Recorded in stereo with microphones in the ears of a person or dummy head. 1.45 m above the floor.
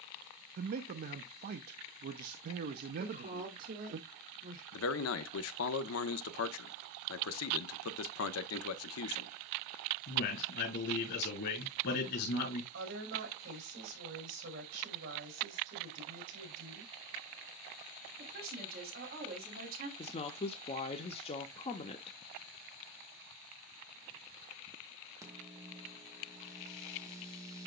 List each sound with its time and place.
0.6 s a man speaking: 55° right (ahead or behind), 0.6 m
3.0 s a woman speaking: 40° right (ahead or behind), 5.5 m
4.7 s a man speaking: 85° left, 1.1 m
10.1 s a man speaking: 50° left (ahead or behind), 4.5 m
12.7 s a woman speaking: 60° right (ahead or behind), 3 m
18.2 s a woman speaking: 50° right (ahead or behind), 3 m
20.0 s a woman speaking: 30° left (ahead or behind), 0.6 m
25.2 s a microwave: 15° right (ahead or behind), 1.5 m